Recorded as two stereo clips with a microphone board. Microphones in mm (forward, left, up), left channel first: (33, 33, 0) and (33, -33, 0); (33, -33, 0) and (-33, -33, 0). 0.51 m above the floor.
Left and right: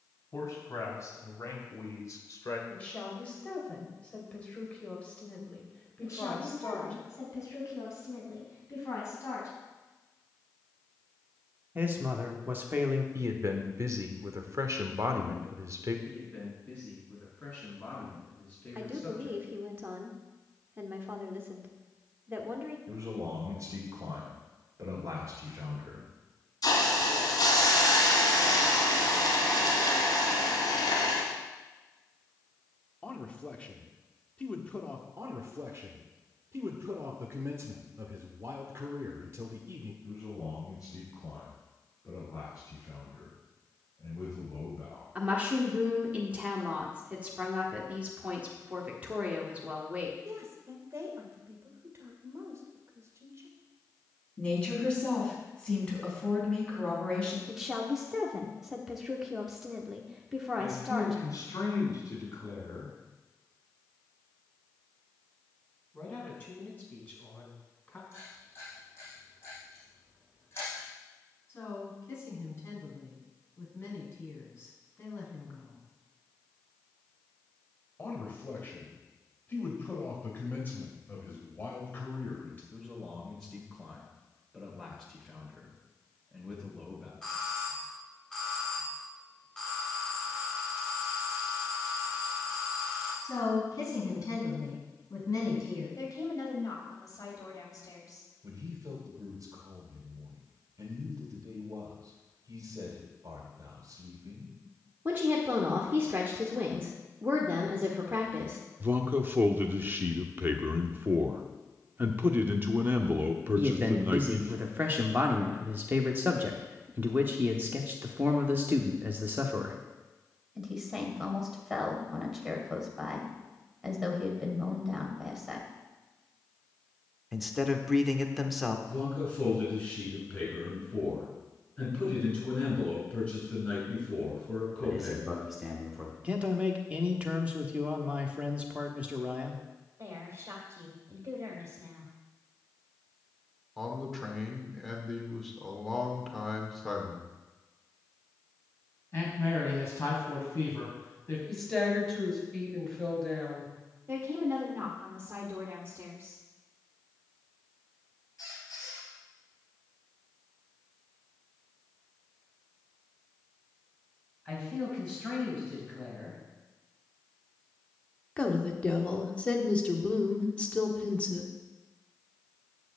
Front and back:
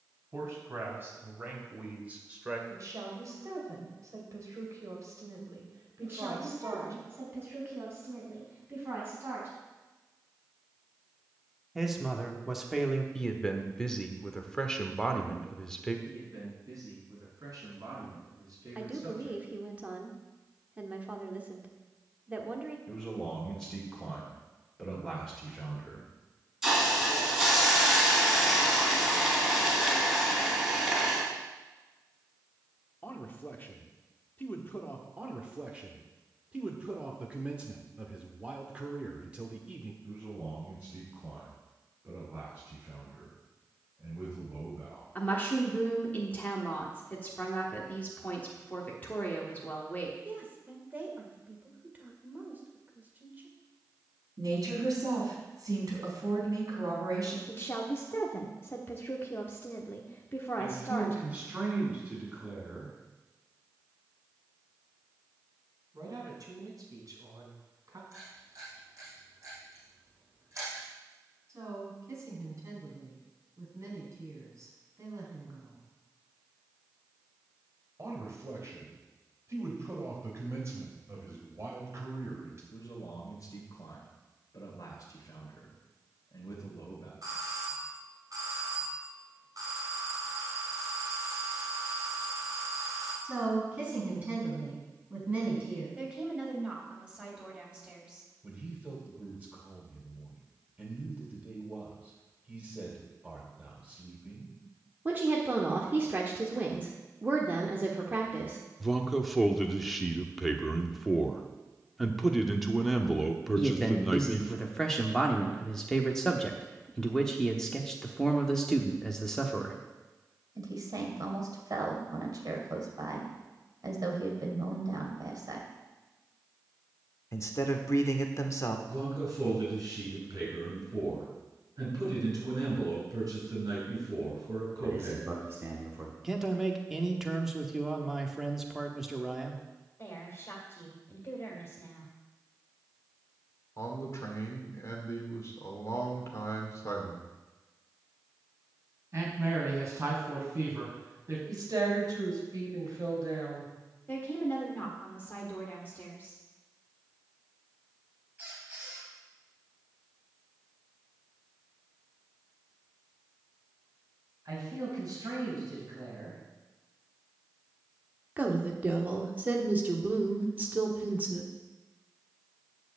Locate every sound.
0.3 s a man speaking: 130° left, 3 m; by 2.6 s 110° left, 1.6 m
2.7 s a woman speaking: 155° left, 2.5 m
6.0 s a woman speaking: 125° left, 4 m
11.8 s a man speaking: 95° right, 1.1 m
13.2 s a man speaking: 75° right, 1.1 m
16.1 s a man speaking: 150° left, 5 m
18.8 s a woman speaking: 125° right, 1.3 m
22.9 s a man speaking: 80° right, 2 m
26.6 s a hiss: 100° left, 2.5 m
33.0 s a man speaking: 35° left, 1.2 m
35.2 s a man speaking: 115° right, 1.1 m
40.0 s a man speaking: 120° left, 5 m
45.1 s a woman speaking: 40° right, 1.4 m
50.2 s a woman speaking: 120° right, 2.0 m
54.4 s a woman speaking: 160° left, 4 m
57.5 s a woman speaking: 10° right, 1.0 m
60.6 s a man speaking: 115° left, 4 m
65.9 s a man speaking: 155° left, 3.5 m
68.1 s a camera shutter: 140° left, 5.5 m
71.5 s a woman speaking: 140° left, 4 m
78.0 s a man speaking: 145° left, 3 m
82.7 s a man speaking: 5° left, 2.0 m
87.2 s a doorbell: 165° left, 4 m
93.2 s a woman speaking: 115° left, 5 m
96.0 s a woman speaking: 110° left, 3 m
98.4 s a man speaking: 105° right, 2.5 m
105.0 s a woman speaking: 130° right, 1.1 m
108.8 s a man speaking: 90° right, 0.9 m
113.6 s a man speaking: 75° right, 0.9 m
120.5 s a woman speaking: 175° right, 2 m
127.3 s a man speaking: straight ahead, 1.0 m
128.9 s a man speaking: 160° left, 5.5 m
134.8 s a man speaking: 175° right, 1.6 m
136.2 s a man speaking: 105° right, 1.1 m
140.0 s a woman speaking: 50° right, 2 m
143.8 s a man speaking: straight ahead, 1.8 m
149.1 s a man speaking: 140° left, 4.5 m
151.5 s a woman speaking: 170° left, 3.5 m
154.1 s a woman speaking: 50° right, 1.5 m
158.4 s a squeak: 120° left, 5.5 m
164.4 s a man speaking: 160° left, 3 m
168.4 s a woman speaking: 145° left, 1.2 m